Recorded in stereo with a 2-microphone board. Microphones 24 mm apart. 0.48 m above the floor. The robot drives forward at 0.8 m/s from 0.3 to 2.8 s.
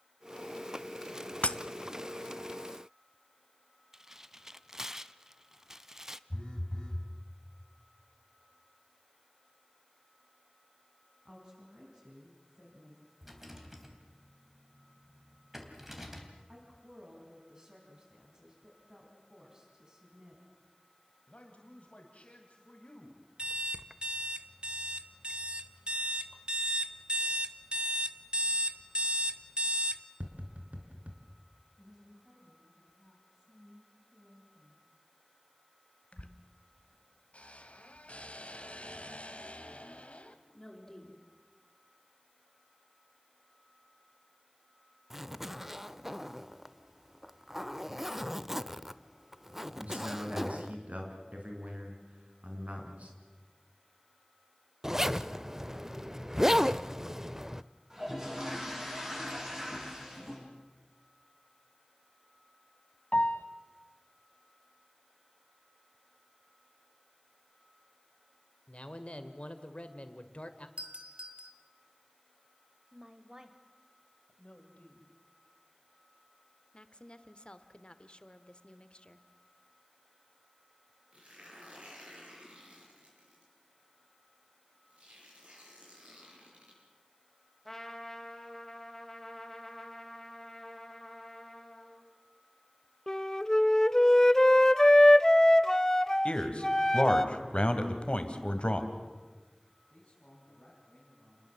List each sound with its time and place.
1.4 s breaking glass: 60° left (ahead or behind), 0.7 m; by 1.6 s 50° left (ahead or behind), 0.8 m
3.9 s tearing paper: 20° right (ahead or behind), 0.6 m
6.3 s a phone buzzing: 30° left (ahead or behind), 4 m
11.2 s a woman speaking: 35° right (ahead or behind), 4.5 m
13.2 s a rattle: 15° right (ahead or behind), 3 m
16.5 s a woman speaking: 30° right (ahead or behind), 5 m
21.3 s a man speaking: 60° left (ahead or behind), 2.5 m
23.4 s an alarm clock: 40° right (ahead or behind), 0.8 m
30.2 s tapping: 75° right (ahead or behind), 3.5 m
31.8 s a woman speaking: 15° right (ahead or behind), 4 m
36.1 s a squeak: 55° left (ahead or behind), 1.4 m
40.5 s a woman speaking: 15° left (ahead or behind), 5 m
45.1 s a zipper: 15° right (ahead or behind), 0.6 m
49.8 s a man speaking: 65° right (ahead or behind), 4.5 m
54.8 s a zipper: 15° right (ahead or behind), 0.5 m
57.9 s a toilet flushing: 25° right (ahead or behind), 7 m
63.1 s a piano: 85° left, 1.4 m
68.7 s a man speaking: 50° left (ahead or behind), 1.8 m
70.8 s a doorbell: 50° right (ahead or behind), 2.5 m
72.9 s a woman speaking: 20° right (ahead or behind), 2.0 m
74.3 s a woman speaking: 55° left (ahead or behind), 2.5 m
76.7 s a woman speaking: 40° left (ahead or behind), 1.3 m
81.1 s tearing paper: 60° right (ahead or behind), 7.5 m
87.7 s a trumpet: 15° left (ahead or behind), 3 m
93.1 s a flute: 20° left (ahead or behind), 0.5 m
96.2 s a man speaking: 45° left (ahead or behind), 2.5 m
99.9 s a man speaking: 30° left (ahead or behind), 5 m